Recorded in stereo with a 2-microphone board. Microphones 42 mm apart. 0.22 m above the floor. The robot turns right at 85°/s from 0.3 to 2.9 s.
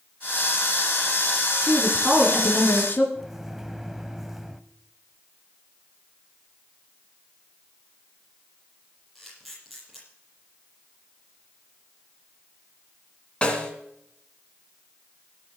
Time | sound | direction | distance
1.6 | a woman speaking | 55° right | 3 m
3.1 | a microwave | 10° right (ahead or behind) | 0.7 m
9.2 | a camera shutter | centre (ahead or behind) | 7.5 m
13.4 | a snare drum | 25° left (ahead or behind) | 2.5 m